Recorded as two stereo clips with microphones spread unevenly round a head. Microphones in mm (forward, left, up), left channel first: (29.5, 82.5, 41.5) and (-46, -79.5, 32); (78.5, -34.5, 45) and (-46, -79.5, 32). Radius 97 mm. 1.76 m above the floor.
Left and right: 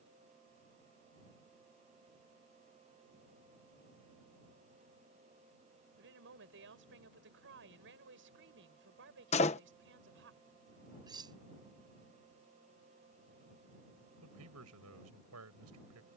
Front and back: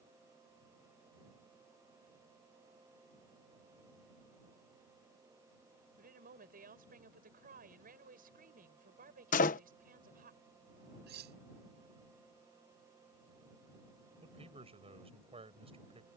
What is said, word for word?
But in a moment, they all sprang up with a cry and ran away screaming, for Barbe carried these pans of hot... What papers are those? Inquired Mister Pickford.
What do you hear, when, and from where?
6.0 s a woman speaking: 140° right
9.3 s a door slam: 10° left
11.1 s cutlery clinking: 175° left
14.2 s a man speaking: 110° right